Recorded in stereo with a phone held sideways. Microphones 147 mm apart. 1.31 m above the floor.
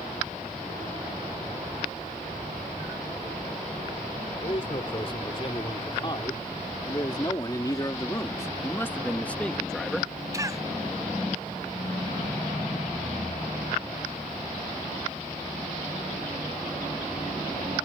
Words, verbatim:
There is no place in which anyone can hide. There is no one in either of the rooms. You must have been mistaken, driver.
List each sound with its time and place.
4.4 s a man speaking: 40° left (ahead or behind); by 10.1 s centre (ahead or behind)
10.3 s a cough: 25° right (ahead or behind)